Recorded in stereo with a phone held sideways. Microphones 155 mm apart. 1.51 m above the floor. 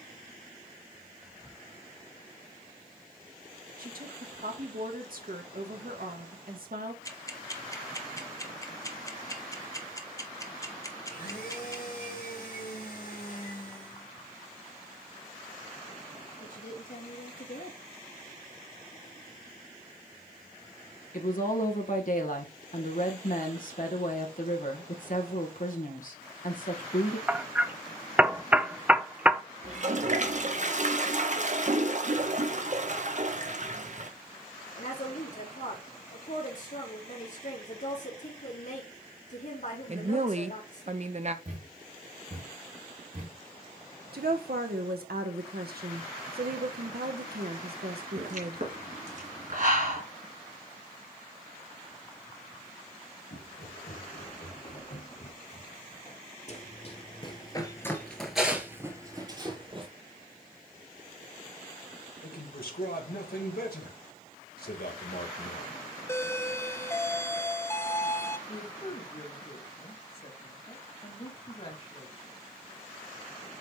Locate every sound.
1.2 s whispering: 10° right (ahead or behind), 0.8 m
3.8 s a woman speaking: 65° right (ahead or behind), 1.3 m
7.0 s ticking: 20° left (ahead or behind), 0.9 m
11.0 s a blender: 65° left (ahead or behind), 3 m
16.4 s a woman speaking: 65° left (ahead or behind), 3 m
21.1 s a woman speaking: 60° left (ahead or behind), 1.7 m
27.3 s hammering: 10° right (ahead or behind), 0.5 m
29.6 s a toilet flushing: 50° right (ahead or behind), 0.7 m
34.8 s a woman speaking: 55° left (ahead or behind), 4 m
39.9 s a woman speaking: 45° right (ahead or behind), 0.7 m
41.5 s a thud: 60° right (ahead or behind), 2.5 m
44.1 s a woman speaking: 80° right, 1.1 m
48.2 s a pop: 60° right (ahead or behind), 2.5 m
53.3 s footsteps: 65° left (ahead or behind), 3 m; by 56.2 s 35° left (ahead or behind), 2 m
56.5 s running footsteps: 50° left (ahead or behind), 2 m; by 59.9 s 35° right (ahead or behind), 2.5 m
62.2 s a man speaking: 80° left, 2.0 m
66.1 s a doorbell: 15° left (ahead or behind), 0.6 m
68.5 s a woman speaking: 35° left (ahead or behind), 2.5 m